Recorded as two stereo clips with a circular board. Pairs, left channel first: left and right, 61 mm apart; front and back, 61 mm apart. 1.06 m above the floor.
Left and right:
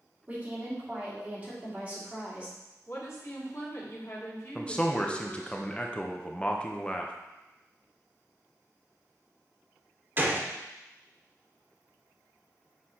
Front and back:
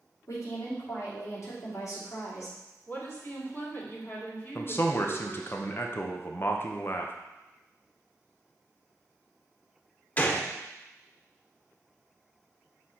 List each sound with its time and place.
0.3 s a woman speaking: 25° right, 3 m
2.9 s a woman speaking: 45° left, 2.5 m
4.5 s a man speaking: 25° left, 0.6 m
10.2 s a gunshot: 50° right, 0.8 m